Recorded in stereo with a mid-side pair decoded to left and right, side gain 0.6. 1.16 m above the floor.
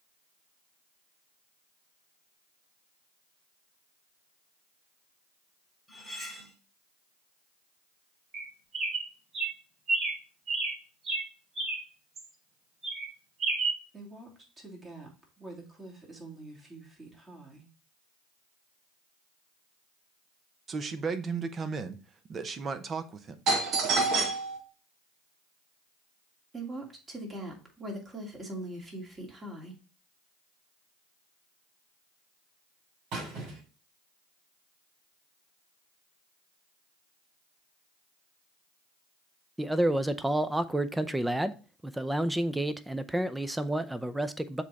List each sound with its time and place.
5.9 s cutlery clinking: 15° right, 3 m
8.3 s a bird: 40° right, 2.5 m
13.9 s a woman speaking: 25° right, 3 m
20.7 s a man speaking: 35° right, 0.9 m
23.5 s a doorbell: 55° right, 1.7 m
26.5 s a woman speaking: 25° right, 2.5 m
33.1 s a squeak: 60° right, 3 m
39.6 s a man speaking: 5° right, 0.6 m